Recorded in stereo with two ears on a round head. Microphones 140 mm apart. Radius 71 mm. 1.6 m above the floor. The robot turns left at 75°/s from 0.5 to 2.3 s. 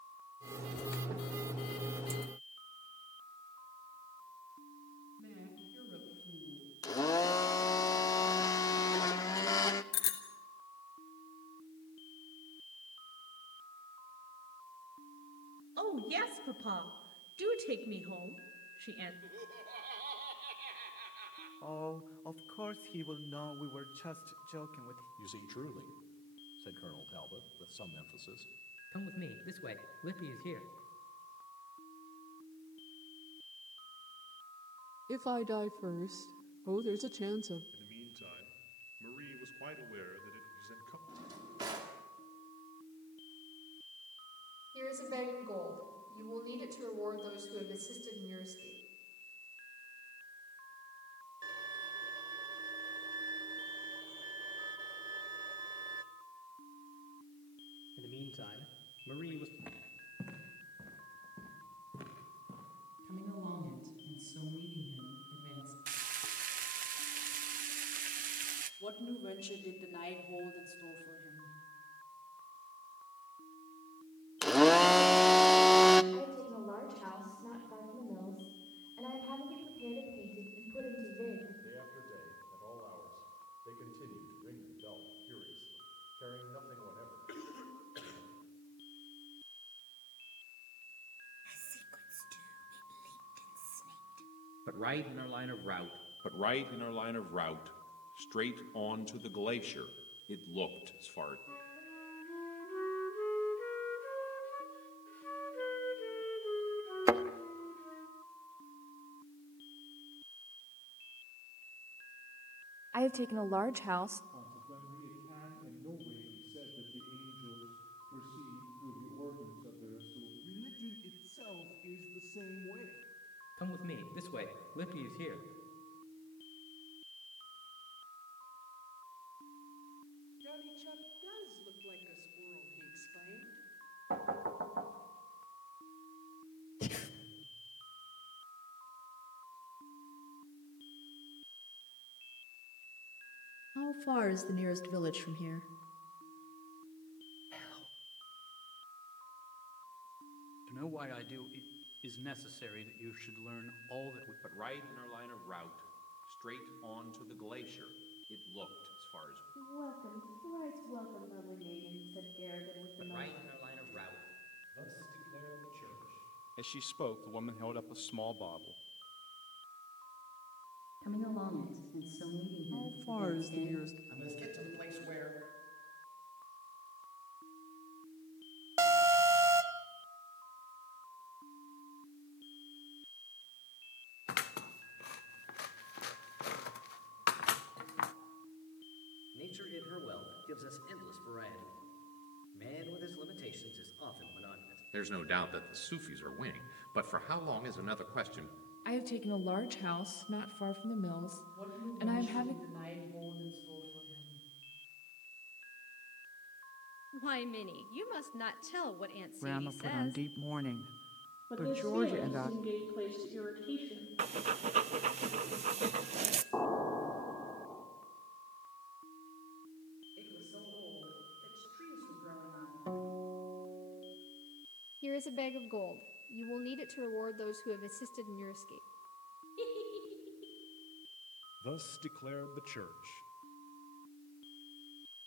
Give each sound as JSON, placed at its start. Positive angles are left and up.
{"t": 5.2, "sound": "a woman speaking", "side_deg": -85, "distance_m": 9.5}
{"t": 6.8, "sound": "a blender", "side_deg": 25, "distance_m": 0.9}
{"t": 9.9, "sound": "a bicycle bell", "side_deg": 75, "distance_m": 3.5}
{"t": 15.8, "sound": "a woman speaking", "side_deg": -60, "distance_m": 2.0}
{"t": 19.2, "sound": "laughter", "side_deg": -65, "distance_m": 5.0}
{"t": 21.6, "sound": "a man speaking", "side_deg": 10, "distance_m": 1.1}
{"t": 25.2, "sound": "a man speaking", "side_deg": 30, "distance_m": 1.8}
{"t": 28.9, "sound": "a man speaking", "side_deg": 60, "distance_m": 1.3}
{"t": 35.1, "sound": "a woman speaking", "side_deg": -20, "distance_m": 0.6}
{"t": 37.7, "sound": "a man speaking", "side_deg": -80, "distance_m": 2.5}
{"t": 41.1, "sound": "a drawer", "side_deg": -25, "distance_m": 2.5}
{"t": 44.7, "sound": "a woman speaking", "side_deg": -25, "distance_m": 6.0}
{"t": 51.4, "sound": "a violin", "side_deg": -25, "distance_m": 1.0}
{"t": 58.0, "sound": "a man speaking", "side_deg": 65, "distance_m": 1.8}
{"t": 59.6, "sound": "footsteps", "side_deg": -10, "distance_m": 3.5}
{"t": 63.0, "sound": "a woman speaking", "side_deg": -60, "distance_m": 5.5}
{"t": 65.9, "sound": "frying", "side_deg": -60, "distance_m": 1.2}
{"t": 68.8, "sound": "a woman speaking", "side_deg": 35, "distance_m": 4.0}
{"t": 74.4, "sound": "a blender", "side_deg": 0, "distance_m": 1.1}
{"t": 76.1, "sound": "a woman speaking", "side_deg": 5, "distance_m": 5.0}
{"t": 81.6, "sound": "a man speaking", "side_deg": -25, "distance_m": 5.5}
{"t": 87.3, "sound": "a cough", "side_deg": 85, "distance_m": 7.0}
{"t": 91.5, "sound": "whispering", "side_deg": -60, "distance_m": 1.0}
{"t": 94.7, "sound": "a man speaking", "side_deg": -70, "distance_m": 1.3}
{"t": 96.2, "sound": "a man speaking", "side_deg": 40, "distance_m": 1.3}
{"t": 101.5, "sound": "a flute", "side_deg": 10, "distance_m": 2.5}
{"t": 107.1, "sound": "a thud", "side_deg": -20, "distance_m": 1.0}
{"t": 112.9, "sound": "a woman speaking", "side_deg": -15, "distance_m": 0.7}
{"t": 114.3, "sound": "a man speaking", "side_deg": -30, "distance_m": 3.5}
{"t": 120.4, "sound": "a man speaking", "side_deg": 45, "distance_m": 2.5}
{"t": 123.6, "sound": "a man speaking", "side_deg": 55, "distance_m": 2.0}
{"t": 130.4, "sound": "a woman speaking", "side_deg": -75, "distance_m": 5.0}
{"t": 134.1, "sound": "knocking", "side_deg": -70, "distance_m": 2.0}
{"t": 136.8, "sound": "breathing", "side_deg": 50, "distance_m": 1.3}
{"t": 143.8, "sound": "a woman speaking", "side_deg": 60, "distance_m": 1.1}
{"t": 147.5, "sound": "whispering", "side_deg": 10, "distance_m": 1.3}
{"t": 150.7, "sound": "a man speaking", "side_deg": 5, "distance_m": 1.2}
{"t": 154.4, "sound": "a man speaking", "side_deg": 5, "distance_m": 2.0}
{"t": 159.6, "sound": "a woman speaking", "side_deg": 30, "distance_m": 3.5}
{"t": 163.0, "sound": "a man speaking", "side_deg": -85, "distance_m": 6.0}
{"t": 164.7, "sound": "a man speaking", "side_deg": -50, "distance_m": 9.5}
{"t": 166.6, "sound": "a man speaking", "side_deg": 35, "distance_m": 0.7}
{"t": 171.0, "sound": "a woman speaking", "side_deg": 70, "distance_m": 3.0}
{"t": 172.7, "sound": "a woman speaking", "side_deg": 20, "distance_m": 2.0}
{"t": 174.1, "sound": "a man speaking", "side_deg": -80, "distance_m": 9.5}
{"t": 178.8, "sound": "an alarm", "side_deg": -20, "distance_m": 0.8}
{"t": 184.3, "sound": "scissors", "side_deg": 70, "distance_m": 0.6}
{"t": 189.3, "sound": "a man speaking", "side_deg": 85, "distance_m": 4.0}
{"t": 194.9, "sound": "a man speaking", "side_deg": -70, "distance_m": 1.6}
{"t": 198.8, "sound": "a woman speaking", "side_deg": 60, "distance_m": 1.5}
{"t": 201.6, "sound": "a woman speaking", "side_deg": -10, "distance_m": 9.5}
{"t": 207.1, "sound": "a woman speaking", "side_deg": 45, "distance_m": 0.8}
{"t": 209.4, "sound": "a woman speaking", "side_deg": -5, "distance_m": 0.8}
{"t": 211.5, "sound": "a woman speaking", "side_deg": 10, "distance_m": 3.5}
{"t": 214.2, "sound": "breathing", "side_deg": -45, "distance_m": 0.6}
{"t": 216.5, "sound": "an explosion", "side_deg": 10, "distance_m": 4.0}
{"t": 220.2, "sound": "a woman speaking", "side_deg": -80, "distance_m": 6.5}
{"t": 222.9, "sound": "a guitar", "side_deg": -25, "distance_m": 2.5}
{"t": 225.0, "sound": "a woman speaking", "side_deg": 40, "distance_m": 0.6}
{"t": 229.6, "sound": "a giggle", "side_deg": 40, "distance_m": 6.0}
{"t": 231.6, "sound": "a man speaking", "side_deg": 55, "distance_m": 0.8}